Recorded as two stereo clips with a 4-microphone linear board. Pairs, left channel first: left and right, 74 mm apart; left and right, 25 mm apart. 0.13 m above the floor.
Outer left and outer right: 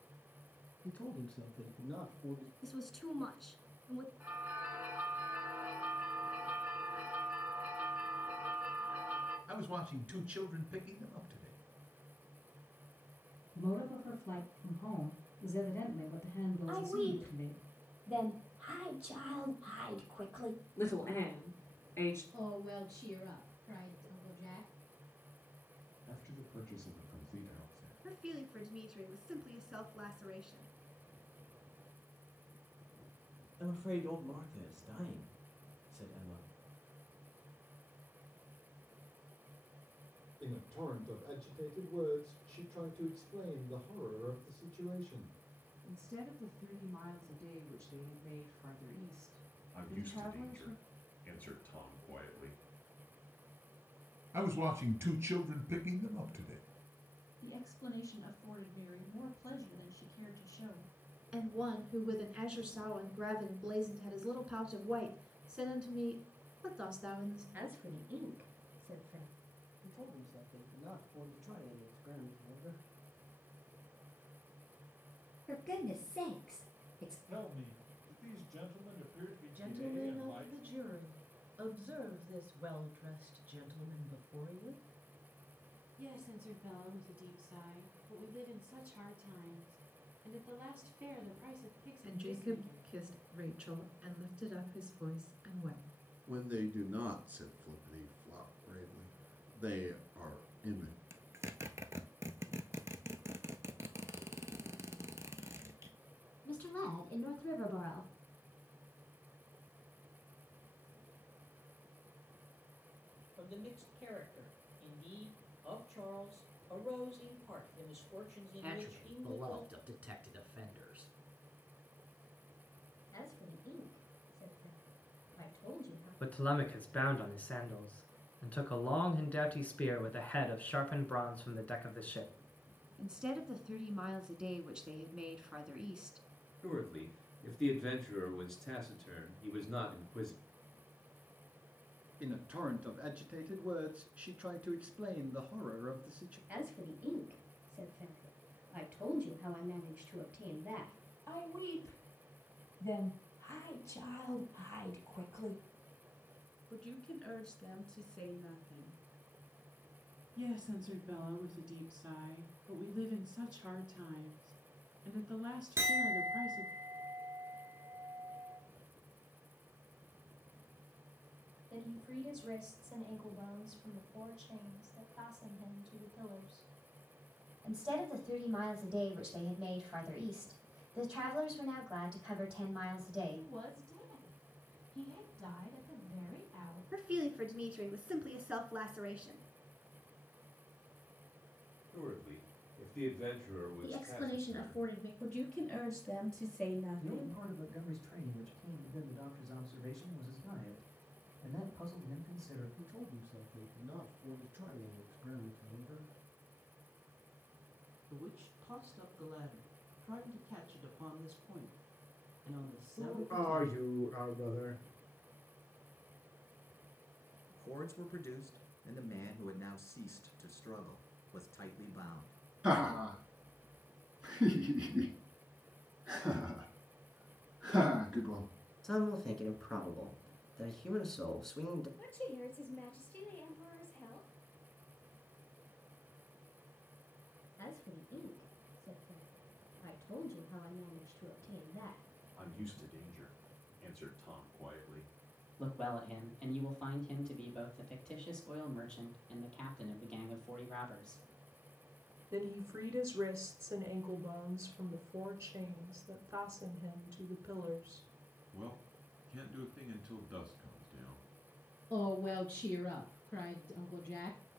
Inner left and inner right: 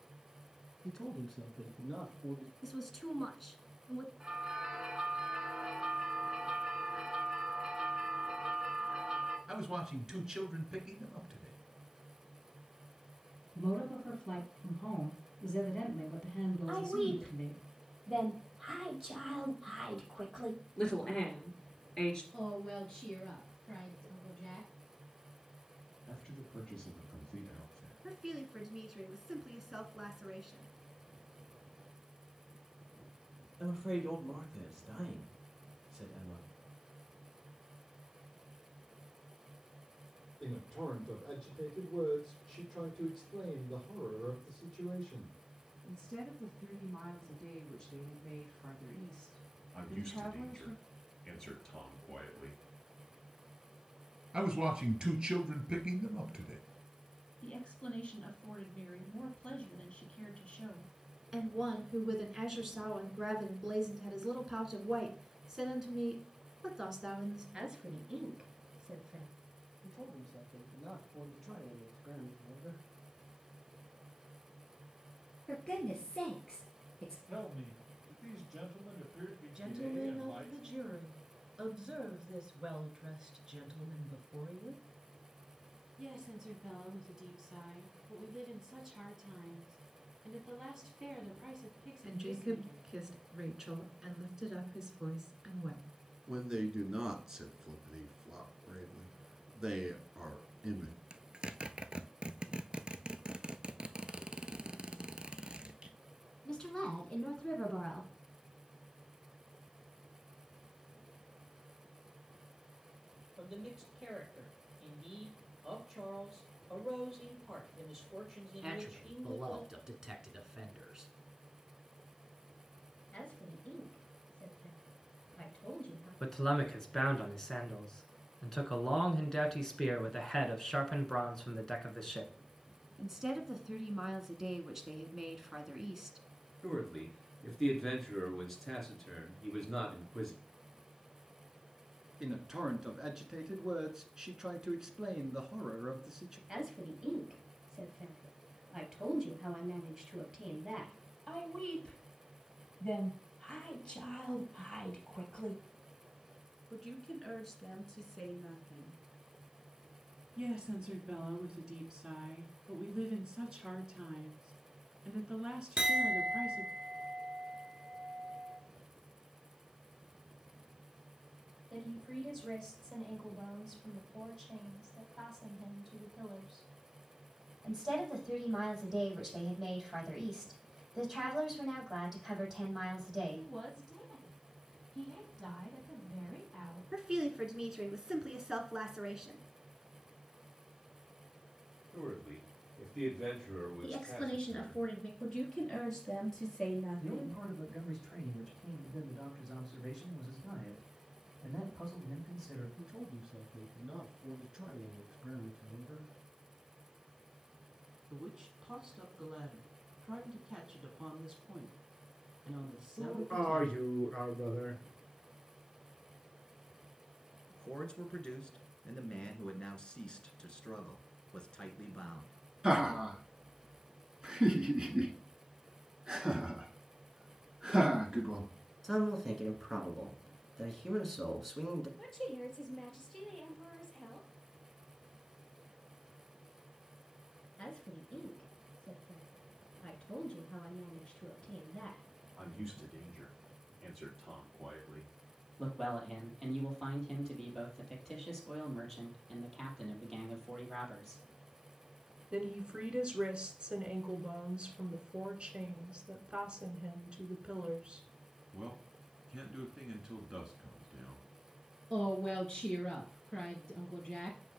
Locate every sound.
0.8 s a man speaking: 25° left (ahead or behind), 1.2 m; by 2.5 s 5° right (ahead or behind), 2 m
2.6 s a woman speaking: 5° left (ahead or behind), 1.1 m
4.2 s a bell: 20° right (ahead or behind), 1.6 m
9.5 s a man speaking: 15° right (ahead or behind), 1.9 m
13.6 s a woman speaking: 35° left (ahead or behind), 3 m
16.7 s a woman speaking: 10° right (ahead or behind), 4.5 m
20.8 s a woman speaking: 35° left (ahead or behind), 2.5 m
22.3 s a woman speaking: 15° left (ahead or behind), 3 m
26.1 s a man speaking: 15° left (ahead or behind), 2.5 m
28.0 s a woman speaking: 10° right (ahead or behind), 1.4 m
33.6 s a man speaking: 10° right (ahead or behind), 3.5 m
40.4 s a man speaking: 5° left (ahead or behind), 5 m
45.8 s a woman speaking: 15° left (ahead or behind), 4.5 m
49.7 s a man speaking: 20° left (ahead or behind), 2.5 m
54.3 s a man speaking: 35° right (ahead or behind), 2.0 m
57.4 s a woman speaking: 45° left (ahead or behind), 2.5 m
61.3 s a woman speaking: 10° right (ahead or behind), 1.7 m
67.5 s a woman speaking: 25° right (ahead or behind), 1.7 m
69.8 s a man speaking: centre (ahead or behind), 4 m
75.5 s a woman speaking: 5° left (ahead or behind), 1.9 m
77.3 s a man speaking: centre (ahead or behind), 3 m
79.5 s a woman speaking: 25° right (ahead or behind), 1.8 m
86.0 s a woman speaking: 20° right (ahead or behind), 3.5 m
92.0 s a woman speaking: 15° right (ahead or behind), 1.7 m
96.3 s a man speaking: 25° right (ahead or behind), 1.3 m
101.1 s a zipper: 40° right (ahead or behind), 0.5 m
106.5 s a woman speaking: 25° left (ahead or behind), 1.4 m
113.4 s a man speaking: 5° right (ahead or behind), 4.5 m
118.6 s a man speaking: 20° right (ahead or behind), 1.4 m
123.1 s a woman speaking: 45° left (ahead or behind), 2.5 m
126.2 s a man speaking: 20° left (ahead or behind), 1.4 m
133.0 s a woman speaking: 10° right (ahead or behind), 1.2 m
136.6 s a man speaking: 5° left (ahead or behind), 1.9 m
142.2 s a man speaking: 20° right (ahead or behind), 1.2 m
146.5 s a woman speaking: 20° right (ahead or behind), 3 m
151.3 s a woman speaking: 35° left (ahead or behind), 3 m
156.7 s a woman speaking: 10° left (ahead or behind), 1.7 m
160.4 s a woman speaking: 20° right (ahead or behind), 1.3 m
165.8 s a clink: 40° right (ahead or behind), 1.0 m
171.7 s a woman speaking: 5° right (ahead or behind), 5 m
177.6 s a woman speaking: 10° right (ahead or behind), 4.5 m
183.3 s a woman speaking: 10° left (ahead or behind), 5 m
186.9 s a woman speaking: 20° right (ahead or behind), 1.3 m
191.9 s a man speaking: 15° left (ahead or behind), 3.5 m
193.8 s a woman speaking: 40° left (ahead or behind), 1.7 m
195.2 s a woman speaking: 10° left (ahead or behind), 3 m
197.0 s a man speaking: 5° left (ahead or behind), 5 m
202.8 s a man speaking: 30° right (ahead or behind), 2.0 m
208.1 s a woman speaking: 20° right (ahead or behind), 3.5 m
213.0 s a man speaking: 45° left (ahead or behind), 2 m
217.5 s a man speaking: 40° left (ahead or behind), 1.3 m
222.6 s laughter: 15° right (ahead or behind), 1.3 m
228.8 s a man speaking: 5° left (ahead or behind), 1.5 m
232.0 s a woman speaking: 20° left (ahead or behind), 2.5 m
237.6 s a woman speaking: 40° left (ahead or behind), 1.8 m
242.4 s a man speaking: 5° left (ahead or behind), 4 m
245.6 s a man speaking: 10° left (ahead or behind), 3 m
252.3 s a woman speaking: 35° right (ahead or behind), 1.3 m
258.5 s a man speaking: 15° right (ahead or behind), 1.3 m
261.9 s a woman speaking: 25° left (ahead or behind), 2 m